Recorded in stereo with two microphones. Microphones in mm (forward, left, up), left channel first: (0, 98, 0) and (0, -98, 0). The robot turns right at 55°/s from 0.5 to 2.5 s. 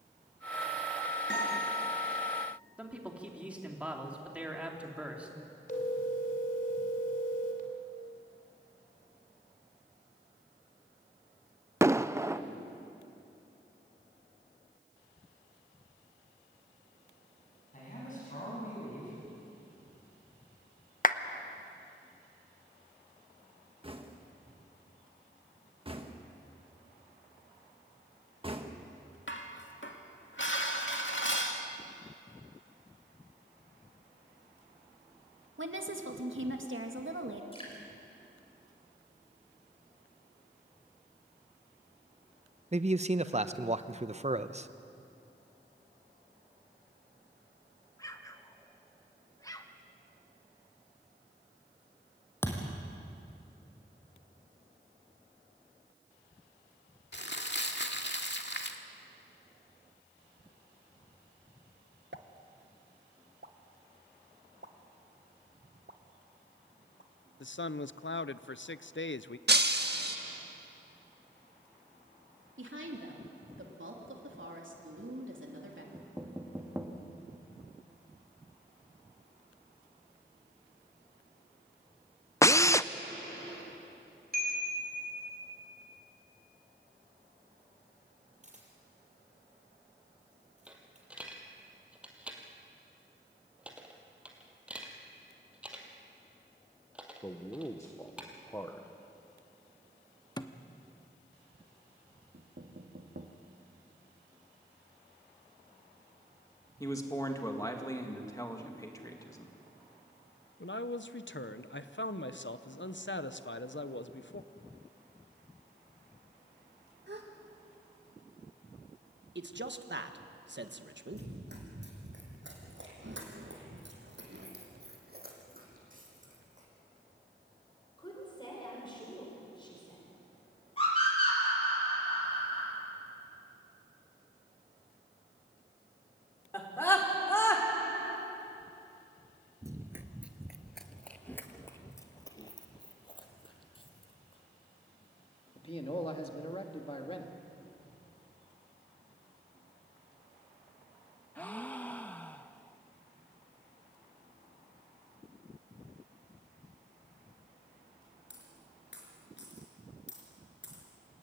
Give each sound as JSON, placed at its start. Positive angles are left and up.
{"t": 1.3, "sound": "a guitar", "side_deg": 80, "distance_m": 9.5}
{"t": 2.8, "sound": "a man speaking", "side_deg": -5, "distance_m": 3.0}
{"t": 5.7, "sound": "a phone ringing", "side_deg": 45, "distance_m": 3.0}
{"t": 11.8, "sound": "an explosion", "side_deg": -15, "distance_m": 0.5}
{"t": 17.7, "sound": "a man speaking", "side_deg": 40, "distance_m": 9.0}
{"t": 21.0, "sound": "a clap", "side_deg": 45, "distance_m": 0.8}
{"t": 23.8, "sound": "knocking", "side_deg": -30, "distance_m": 1.6}
{"t": 29.3, "sound": "dishes clattering", "side_deg": 75, "distance_m": 1.9}
{"t": 35.6, "sound": "a woman speaking", "side_deg": -85, "distance_m": 2.0}
{"t": 37.5, "sound": "dripping", "side_deg": 30, "distance_m": 6.0}
{"t": 42.7, "sound": "a man speaking", "side_deg": -35, "distance_m": 0.8}
{"t": 48.0, "sound": "an explosion", "side_deg": 15, "distance_m": 1.1}
{"t": 52.4, "sound": "a thud", "side_deg": 10, "distance_m": 3.5}
{"t": 57.1, "sound": "crumpling", "side_deg": 65, "distance_m": 1.6}
{"t": 62.1, "sound": "a pop", "side_deg": -75, "distance_m": 1.4}
{"t": 67.4, "sound": "a man speaking", "side_deg": 70, "distance_m": 0.5}
{"t": 69.5, "sound": "breaking glass", "side_deg": -55, "distance_m": 1.3}
{"t": 72.6, "sound": "a woman speaking", "side_deg": -85, "distance_m": 3.0}
{"t": 75.9, "sound": "knocking", "side_deg": -10, "distance_m": 1.5}
{"t": 82.4, "sound": "a drill", "side_deg": 15, "distance_m": 0.5}
{"t": 84.3, "sound": "a chime", "side_deg": -50, "distance_m": 7.0}
{"t": 88.4, "sound": "a camera shutter", "side_deg": -35, "distance_m": 7.0}
{"t": 90.7, "sound": "a dropped coin", "side_deg": -5, "distance_m": 3.0}
{"t": 97.2, "sound": "a man speaking", "side_deg": 15, "distance_m": 1.3}
{"t": 100.4, "sound": "a thud", "side_deg": 20, "distance_m": 0.9}
{"t": 102.3, "sound": "knocking", "side_deg": -60, "distance_m": 1.4}
{"t": 106.8, "sound": "a man speaking", "side_deg": 15, "distance_m": 2.0}
{"t": 110.6, "sound": "a man speaking", "side_deg": 70, "distance_m": 0.9}
{"t": 117.1, "sound": "a gasp", "side_deg": -60, "distance_m": 2.0}
{"t": 119.3, "sound": "a man speaking", "side_deg": -65, "distance_m": 1.3}
{"t": 121.1, "sound": "running footsteps", "side_deg": -60, "distance_m": 5.0}
{"t": 128.0, "sound": "a woman speaking", "side_deg": 25, "distance_m": 4.5}
{"t": 130.8, "sound": "a scream", "side_deg": 30, "distance_m": 9.5}
{"t": 136.5, "sound": "a scream", "side_deg": 15, "distance_m": 5.0}
{"t": 139.6, "sound": "running footsteps", "side_deg": -15, "distance_m": 1.4}
{"t": 145.6, "sound": "a man speaking", "side_deg": 30, "distance_m": 1.9}
{"t": 151.3, "sound": "a gasp", "side_deg": 10, "distance_m": 0.7}
{"t": 158.3, "sound": "a dropped coin", "side_deg": 65, "distance_m": 5.0}